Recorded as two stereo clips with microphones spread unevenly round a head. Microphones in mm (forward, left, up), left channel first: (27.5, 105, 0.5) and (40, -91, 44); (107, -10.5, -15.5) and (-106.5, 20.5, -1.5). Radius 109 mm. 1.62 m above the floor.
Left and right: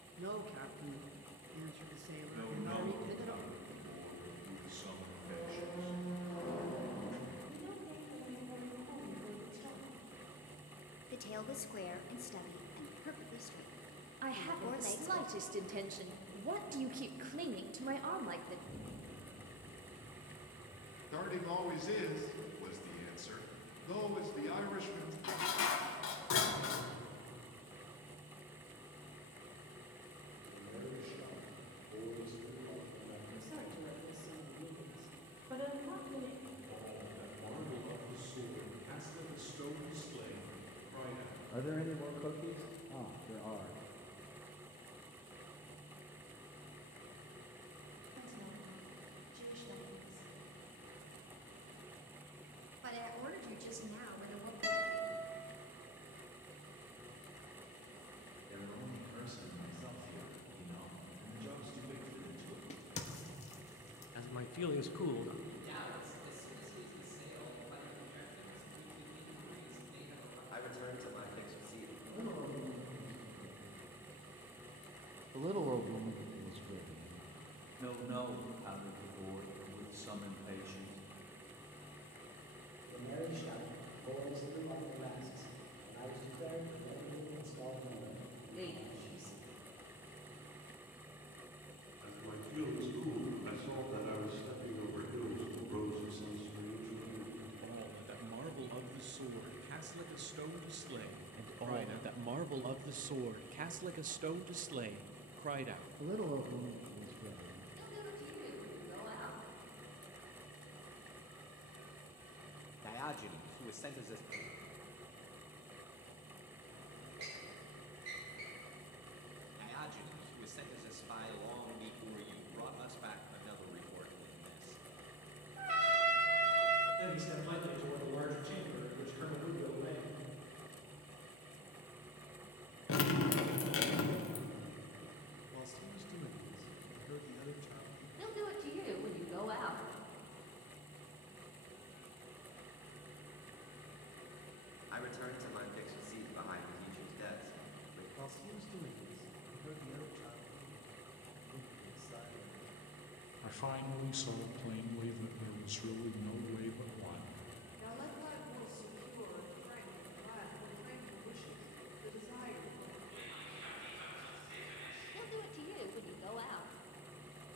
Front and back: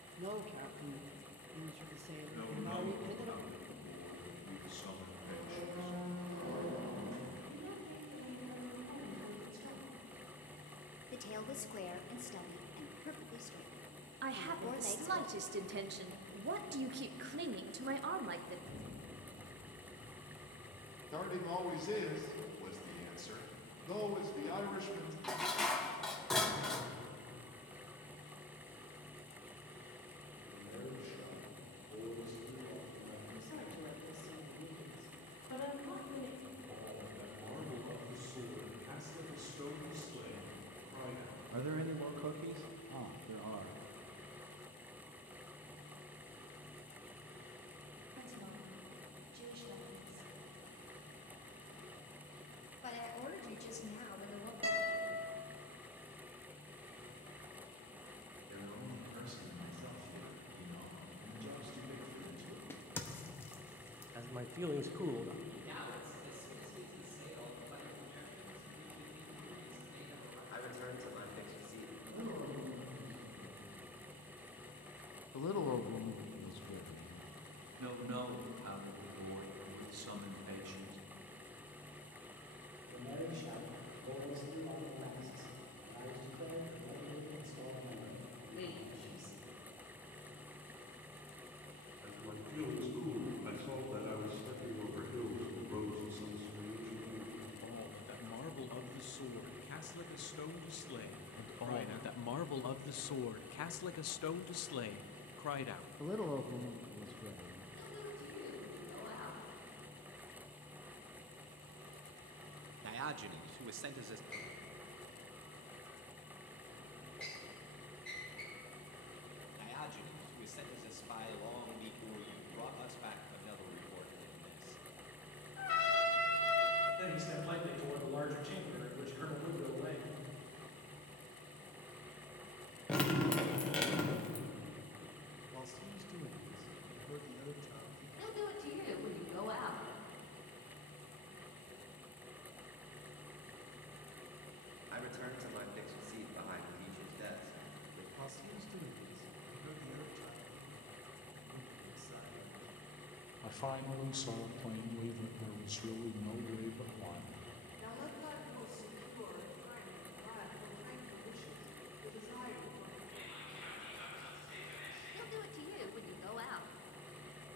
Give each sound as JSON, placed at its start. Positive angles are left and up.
{"t": 0.2, "sound": "a man speaking", "azimuth_deg": -125, "distance_m": 0.8}
{"t": 2.3, "sound": "a man speaking", "azimuth_deg": -40, "distance_m": 2.5}
{"t": 5.2, "sound": "a squeak", "azimuth_deg": -175, "distance_m": 2.5}
{"t": 7.5, "sound": "a woman speaking", "azimuth_deg": -155, "distance_m": 4.5}
{"t": 11.1, "sound": "a woman speaking", "azimuth_deg": 50, "distance_m": 0.9}
{"t": 14.2, "sound": "a woman speaking", "azimuth_deg": -145, "distance_m": 0.7}
{"t": 18.7, "sound": "an explosion", "azimuth_deg": -165, "distance_m": 4.0}
{"t": 21.1, "sound": "a man speaking", "azimuth_deg": 65, "distance_m": 1.7}
{"t": 25.2, "sound": "dishes clattering", "azimuth_deg": 85, "distance_m": 1.0}
{"t": 30.4, "sound": "a man speaking", "azimuth_deg": -70, "distance_m": 4.0}
{"t": 33.3, "sound": "a woman speaking", "azimuth_deg": -15, "distance_m": 3.5}
{"t": 36.4, "sound": "a man speaking", "azimuth_deg": -115, "distance_m": 4.0}
{"t": 41.5, "sound": "a man speaking", "azimuth_deg": 170, "distance_m": 0.6}
{"t": 48.2, "sound": "a woman speaking", "azimuth_deg": -140, "distance_m": 2.5}
{"t": 52.8, "sound": "a woman speaking", "azimuth_deg": -70, "distance_m": 1.4}
{"t": 54.6, "sound": "a guitar", "azimuth_deg": -125, "distance_m": 2.5}
{"t": 58.5, "sound": "a man speaking", "azimuth_deg": -140, "distance_m": 4.5}
{"t": 62.7, "sound": "a crack", "azimuth_deg": 65, "distance_m": 1.0}
{"t": 64.2, "sound": "a man speaking", "azimuth_deg": 95, "distance_m": 0.8}
{"t": 65.5, "sound": "a man speaking", "azimuth_deg": -105, "distance_m": 5.5}
{"t": 70.5, "sound": "a man speaking", "azimuth_deg": 25, "distance_m": 3.0}
{"t": 72.0, "sound": "a woman speaking", "azimuth_deg": -155, "distance_m": 3.0}
{"t": 75.3, "sound": "a woman speaking", "azimuth_deg": -25, "distance_m": 0.9}
{"t": 77.8, "sound": "a man speaking", "azimuth_deg": -165, "distance_m": 1.3}
{"t": 82.9, "sound": "a man speaking", "azimuth_deg": -120, "distance_m": 5.0}
{"t": 88.6, "sound": "a woman speaking", "azimuth_deg": 0, "distance_m": 1.3}
{"t": 92.0, "sound": "a man speaking", "azimuth_deg": -110, "distance_m": 4.5}
{"t": 97.4, "sound": "a man speaking", "azimuth_deg": -50, "distance_m": 0.9}
{"t": 101.4, "sound": "a man speaking", "azimuth_deg": -35, "distance_m": 0.5}
{"t": 106.0, "sound": "a woman speaking", "azimuth_deg": -100, "distance_m": 0.6}
{"t": 107.8, "sound": "a woman speaking", "azimuth_deg": -45, "distance_m": 4.0}
{"t": 112.8, "sound": "a man speaking", "azimuth_deg": 180, "distance_m": 0.6}
{"t": 114.3, "sound": "a squeak", "azimuth_deg": -95, "distance_m": 4.5}
{"t": 119.6, "sound": "a man speaking", "azimuth_deg": -65, "distance_m": 1.1}
{"t": 125.6, "sound": "a trumpet", "azimuth_deg": -40, "distance_m": 2.0}
{"t": 127.0, "sound": "a man speaking", "azimuth_deg": -100, "distance_m": 6.0}
{"t": 132.9, "sound": "dripping", "azimuth_deg": 80, "distance_m": 1.2}
{"t": 135.5, "sound": "a man speaking", "azimuth_deg": 65, "distance_m": 1.3}
{"t": 138.2, "sound": "a woman speaking", "azimuth_deg": -5, "distance_m": 1.7}
{"t": 144.9, "sound": "a man speaking", "azimuth_deg": 125, "distance_m": 1.6}
{"t": 148.2, "sound": "a man speaking", "azimuth_deg": -175, "distance_m": 1.2}
{"t": 153.4, "sound": "a man speaking", "azimuth_deg": 65, "distance_m": 1.0}
{"t": 157.8, "sound": "a woman speaking", "azimuth_deg": 45, "distance_m": 3.0}
{"t": 163.1, "sound": "whispering", "azimuth_deg": -95, "distance_m": 5.5}
{"t": 165.1, "sound": "a woman speaking", "azimuth_deg": 30, "distance_m": 0.9}